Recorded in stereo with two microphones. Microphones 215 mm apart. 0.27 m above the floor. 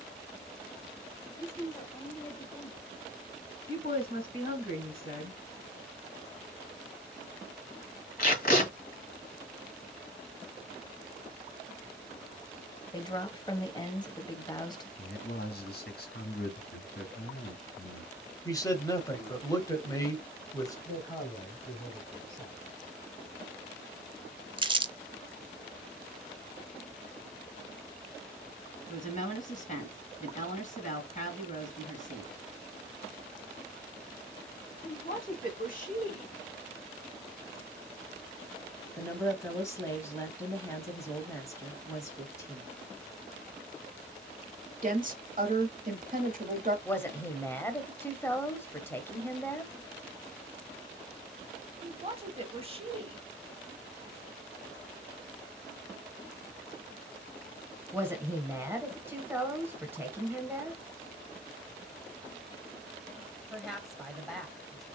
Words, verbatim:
You boys must be hungry, he said. They dropped from the ends of the big boughs. It was the six hundred thirty-nine. He said nothing, but looked at me with There was a moment of suspense. Then Eleanor Savell proudly rose from her seat. And what if it were she? The number of fellow slaves left in the hands of his old master was fifteen. Dense, utter, impenetrable dark. Wasn't he mad at the two fellows for taking him there? And what if it were she? Wasn't he mad at the two fellows for taking him there? Perhaps by the back.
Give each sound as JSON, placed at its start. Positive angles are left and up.
{"t": 1.4, "sound": "a woman speaking", "side_deg": 15, "distance_m": 1.1}
{"t": 3.7, "sound": "a woman speaking", "side_deg": 45, "distance_m": 3.0}
{"t": 8.2, "sound": "tape being pulled", "side_deg": 45, "distance_m": 1.8}
{"t": 12.9, "sound": "a woman speaking", "side_deg": 20, "distance_m": 1.1}
{"t": 15.0, "sound": "a man speaking", "side_deg": 50, "distance_m": 1.9}
{"t": 18.4, "sound": "a man speaking", "side_deg": 15, "distance_m": 1.2}
{"t": 20.9, "sound": "a man speaking", "side_deg": 30, "distance_m": 1.5}
{"t": 24.6, "sound": "crumpling", "side_deg": -25, "distance_m": 0.5}
{"t": 28.9, "sound": "a woman speaking", "side_deg": 35, "distance_m": 3.0}
{"t": 34.8, "sound": "a woman speaking", "side_deg": 40, "distance_m": 2.5}
{"t": 39.0, "sound": "a woman speaking", "side_deg": 15, "distance_m": 1.8}
{"t": 44.8, "sound": "a woman speaking", "side_deg": -40, "distance_m": 1.3}
{"t": 46.9, "sound": "a woman speaking", "side_deg": 10, "distance_m": 0.9}
{"t": 51.8, "sound": "a woman speaking", "side_deg": -25, "distance_m": 1.1}
{"t": 57.9, "sound": "a woman speaking", "side_deg": -10, "distance_m": 1.6}
{"t": 63.5, "sound": "a woman speaking", "side_deg": 0, "distance_m": 1.4}